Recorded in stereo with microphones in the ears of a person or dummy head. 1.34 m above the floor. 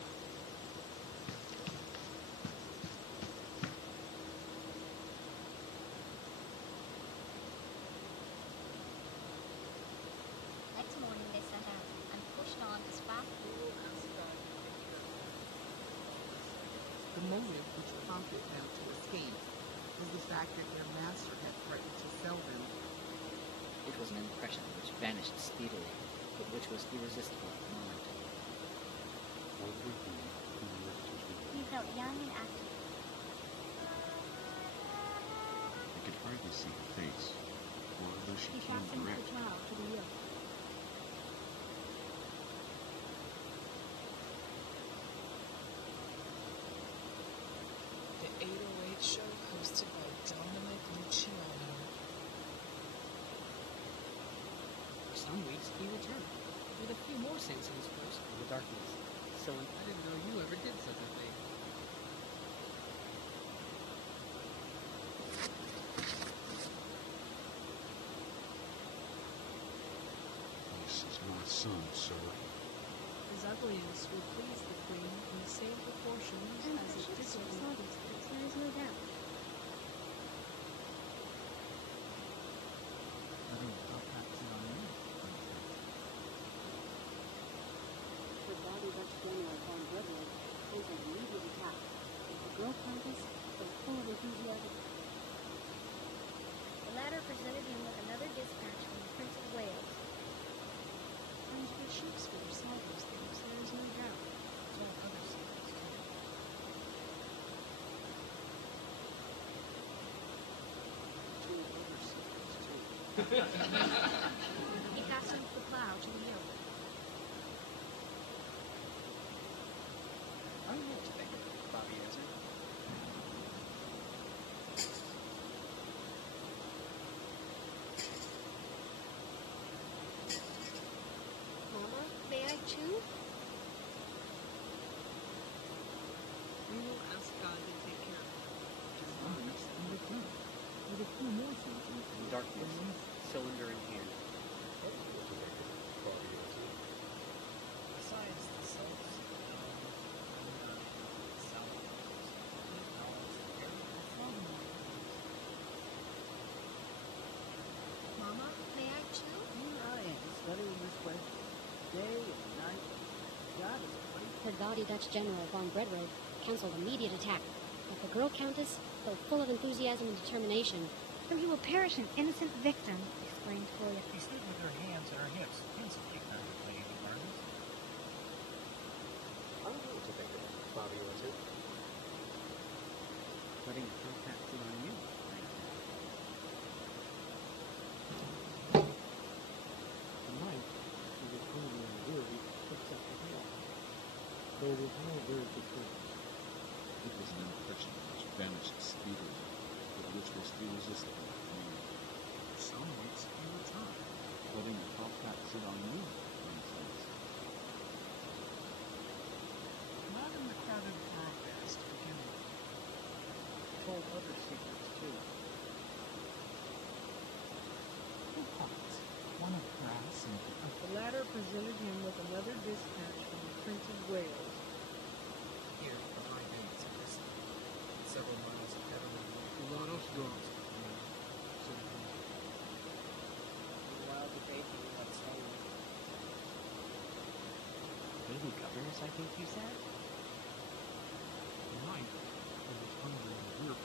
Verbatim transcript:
Next morning they set out and pushed on as fast as the motive which prompted them to escape was the fact that their master had threatened to sell them. It was an impression which vanished speedily, but which was irresistible at the moment. He felt young and active. I could hardly see her face, for though she he came direct, the child to the yoke. The eight oh eight show hosted by Dominic Luciano. For some weeks he returned, with a few more saints in his purse for the darkness. So I didn't know you ever did such a thing. This is my son, sir. His ugliness will please the queen in the same proportions and as it displeases. There is no doubt. I don't know how practicing on me. Her body Dutch General von Bredlow was an immediate attack. The girl countess was full of enthusiasm. The latter presented him with another dispatch from the Prince of Wales. And that Shakespeare saw those things, there is no doubt. Saw other secrets too. Two other secrets too. He fastened the plow to the yoke. I don't know what to think of it, Bobby answered. Mama, may I too? We will ask God to take care of it. Just honest and return. With a few more things in darkness, cylinder in hand. That's what to make it, Bobby answered. Besides the souls. Mama, may I too? Here I am, studying this question, day and night. God is great. Her gaudy Dutch General von Bredlow cancelled immediate attack. But the girl countess, though full of enthusiasm and determination, "For he will perish an innocent victim," exclaimed Gloria. He stood with her hands at her hips, pensively contemplating the gardens. I don't know what to think of it, Bobby answered. Letting it come back to on you. The night, who was hungry and weary, picks up the hill. There was no word between. It was an impression which vanished speedily, but which was irresistible at the moment. Some weeks he returned, letting the top hat sit on you, for instance. Not in the crowded thoroughfares to begin with. Told other secrets too. Two pots, one of brass and the other. The latter presented him with another dispatch from the Prince of Wales. Here, behind him, is a list. Several miles ahead of him. Let us go. Meanwhile, debating what's saying. Lady governess, I think you said? Night, it was hungry and weary.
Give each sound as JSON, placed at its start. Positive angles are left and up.
{"t": 1.3, "sound": "running footsteps", "side_deg": 80}
{"t": 10.7, "sound": "a woman speaking", "side_deg": 85}
{"t": 13.4, "sound": "a woman speaking", "side_deg": -55}
{"t": 17.1, "sound": "a woman speaking", "side_deg": -85}
{"t": 23.9, "sound": "a man speaking", "side_deg": 0}
{"t": 29.6, "sound": "a man speaking", "side_deg": 5}
{"t": 31.5, "sound": "a woman speaking", "side_deg": -5}
{"t": 33.8, "sound": "a flute", "side_deg": 75}
{"t": 36.0, "sound": "a man speaking", "side_deg": 55}
{"t": 38.5, "sound": "a woman speaking", "side_deg": -35}
{"t": 48.2, "sound": "a woman speaking", "side_deg": 50}
{"t": 55.1, "sound": "a man speaking", "side_deg": 30}
{"t": 58.3, "sound": "a man speaking", "side_deg": 15}
{"t": 59.8, "sound": "a man speaking", "side_deg": 70}
{"t": 65.2, "sound": "scissors", "side_deg": -70}
{"t": 70.7, "sound": "a man speaking", "side_deg": 75}
{"t": 73.3, "sound": "a woman speaking", "side_deg": 70}
{"t": 76.6, "sound": "a woman speaking", "side_deg": 55}
{"t": 83.5, "sound": "a man speaking", "side_deg": 80}
{"t": 88.5, "sound": "a woman speaking", "side_deg": -30}
{"t": 96.9, "sound": "a woman speaking", "side_deg": 10}
{"t": 101.5, "sound": "a woman speaking", "side_deg": -60}
{"t": 104.7, "sound": "a man speaking", "side_deg": -60}
{"t": 111.3, "sound": "a man speaking", "side_deg": -85}
{"t": 113.2, "sound": "laughter", "side_deg": 70}
{"t": 115.0, "sound": "a woman speaking", "side_deg": -70}
{"t": 120.7, "sound": "a man speaking", "side_deg": 60}
{"t": 122.9, "sound": "an explosion", "side_deg": 55}
{"t": 124.8, "sound": "breaking glass", "side_deg": 65}
{"t": 131.7, "sound": "a woman speaking", "side_deg": 40}
{"t": 136.7, "sound": "a woman speaking", "side_deg": 45}
{"t": 139.0, "sound": "a man speaking", "side_deg": -40}
{"t": 142.1, "sound": "a man speaking", "side_deg": 5}
{"t": 144.8, "sound": "a man speaking", "side_deg": -65}
{"t": 147.9, "sound": "a man speaking", "side_deg": -50}
{"t": 154.0, "sound": "a woman speaking", "side_deg": -50}
{"t": 158.2, "sound": "a woman speaking", "side_deg": 80}
{"t": 159.5, "sound": "a man speaking", "side_deg": 30}
{"t": 164.4, "sound": "a woman speaking", "side_deg": -35}
{"t": 171.3, "sound": "a woman speaking", "side_deg": -50}
{"t": 174.1, "sound": "a man speaking", "side_deg": -45}
{"t": 179.6, "sound": "a man speaking", "side_deg": -30}
{"t": 183.7, "sound": "a man speaking", "side_deg": -10}
{"t": 188.1, "sound": "a doorbell", "side_deg": -40}
{"t": 190.3, "sound": "a man speaking", "side_deg": 40}
{"t": 197.0, "sound": "a man speaking", "side_deg": 25}
{"t": 202.5, "sound": "a man speaking", "side_deg": 70}
{"t": 204.5, "sound": "a man speaking", "side_deg": -30}
{"t": 210.1, "sound": "a woman speaking", "side_deg": 75}
{"t": 213.7, "sound": "a man speaking", "side_deg": -15}
{"t": 218.3, "sound": "a woman speaking", "side_deg": 80}
{"t": 220.8, "sound": "a woman speaking", "side_deg": -20}
{"t": 225.8, "sound": "a man speaking", "side_deg": -65}
{"t": 229.6, "sound": "a man speaking", "side_deg": 0}
{"t": 233.8, "sound": "a man speaking", "side_deg": -30}
{"t": 238.2, "sound": "a woman speaking", "side_deg": 5}
{"t": 241.7, "sound": "a man speaking", "side_deg": 85}